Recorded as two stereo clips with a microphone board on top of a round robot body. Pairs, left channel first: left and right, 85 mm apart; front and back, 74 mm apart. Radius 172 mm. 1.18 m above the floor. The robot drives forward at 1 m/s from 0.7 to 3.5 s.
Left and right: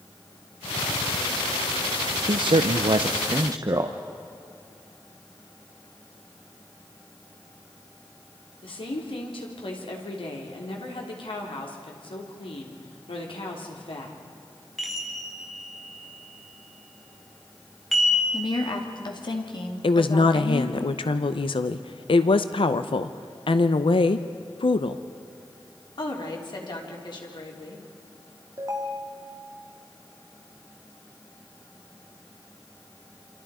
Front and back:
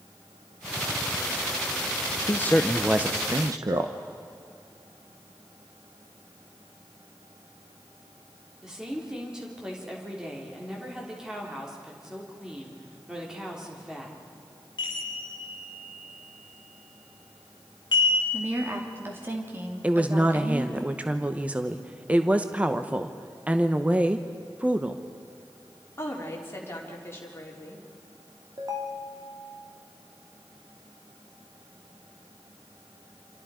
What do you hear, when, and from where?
2.2 s a man speaking: 50° right, 0.9 m; by 3.9 s 140° right, 1.0 m
8.6 s a woman speaking: 100° left, 3.5 m
14.8 s a chime: straight ahead, 0.7 m
18.3 s a woman speaking: 120° left, 2.5 m
19.8 s a woman speaking: 105° left, 0.8 m
26.0 s a woman speaking: 60° left, 3.5 m
28.6 s a ringtone: 140° right, 2 m